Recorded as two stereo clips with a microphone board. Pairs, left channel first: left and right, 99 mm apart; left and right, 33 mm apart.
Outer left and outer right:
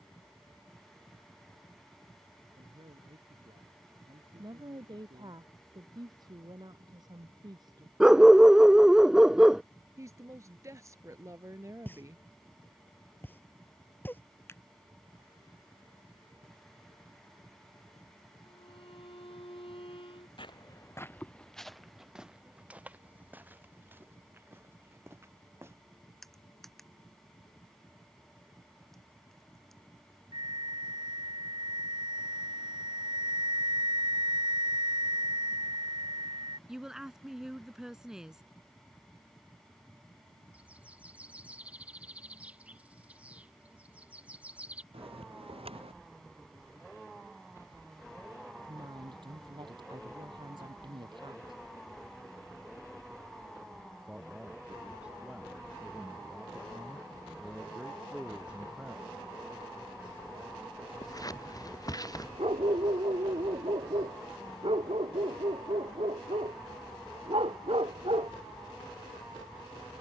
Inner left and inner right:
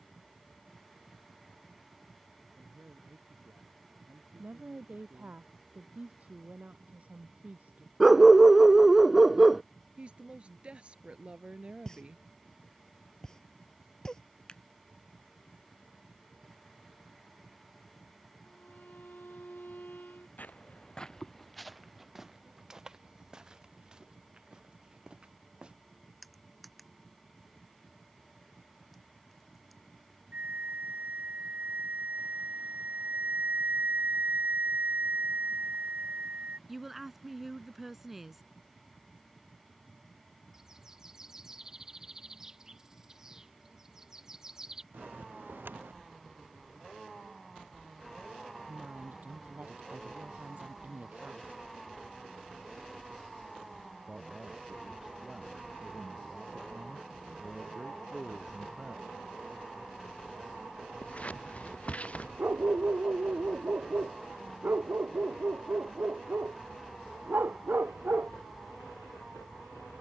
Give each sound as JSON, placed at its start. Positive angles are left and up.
{"t": 2.6, "sound": "a man speaking", "side_deg": -70}
{"t": 4.4, "sound": "a woman speaking", "side_deg": -45}
{"t": 8.0, "sound": "a dog barking", "side_deg": -5}
{"t": 10.0, "sound": "a woman speaking", "side_deg": -35}
{"t": 11.8, "sound": "a pop", "side_deg": 20}
{"t": 14.5, "sound": "a finger snap", "side_deg": 30}
{"t": 18.4, "sound": "a violin", "side_deg": 75}
{"t": 20.4, "sound": "footsteps", "side_deg": 60}
{"t": 26.2, "sound": "crushing", "side_deg": 5}
{"t": 30.3, "sound": "a flute", "side_deg": -55}
{"t": 36.7, "sound": "a woman speaking", "side_deg": -5}
{"t": 40.5, "sound": "a bird", "side_deg": -15}
{"t": 44.9, "sound": "a bell", "side_deg": -80}
{"t": 48.6, "sound": "a woman speaking", "side_deg": -55}
{"t": 54.1, "sound": "a man speaking", "side_deg": -10}
{"t": 61.0, "sound": "scissors", "side_deg": 40}
{"t": 62.4, "sound": "a dog barking", "side_deg": -80}